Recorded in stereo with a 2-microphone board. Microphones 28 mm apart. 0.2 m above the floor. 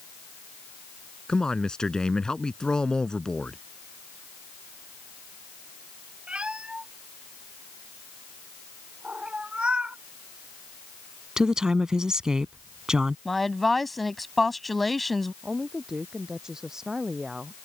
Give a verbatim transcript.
Come on, Mister Damon, help me throw him overboard. To the time of his escape, John... My advice and expostulations... Only the Duke and Duchess of Snarleyow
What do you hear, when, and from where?
1.3 s a man speaking: 25° left (ahead or behind)
6.3 s a cat meowing: 40° right (ahead or behind)
11.4 s a woman speaking: 25° right (ahead or behind)
13.2 s a woman speaking: 5° left (ahead or behind)
15.4 s a woman speaking: 20° right (ahead or behind)